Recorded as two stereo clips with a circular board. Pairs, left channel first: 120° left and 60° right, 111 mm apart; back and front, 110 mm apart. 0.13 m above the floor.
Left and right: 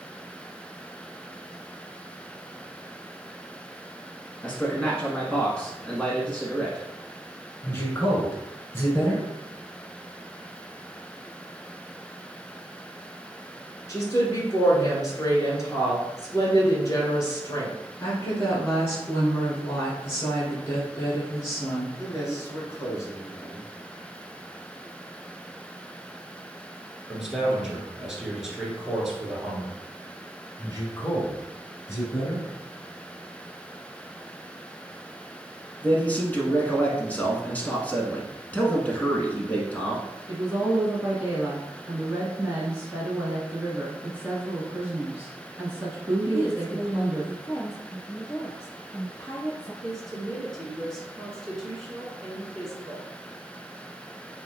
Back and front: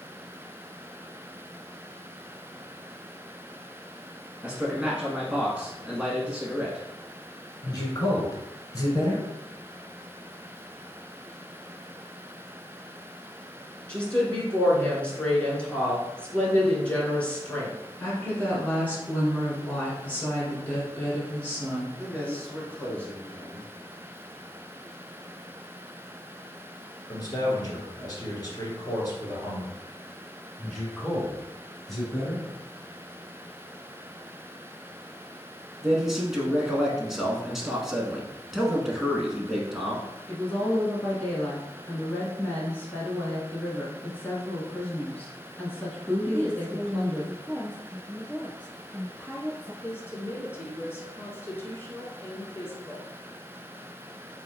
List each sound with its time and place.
4.4 s a man speaking: 60° left, 1.0 m
7.6 s a man speaking: 170° left, 1.4 m
13.9 s a woman speaking: 110° left, 1.5 m
18.0 s a woman speaking: 130° left, 1.6 m
22.0 s a man speaking: 120° left, 1.5 m
27.1 s a man speaking: 145° right, 1.7 m
30.6 s a man speaking: 95° left, 1.7 m
35.8 s a man speaking: 80° left, 1.0 m
40.3 s a woman speaking: 120° right, 1.2 m
46.3 s a woman speaking: 70° left, 1.5 m
49.8 s a woman speaking: 150° right, 1.4 m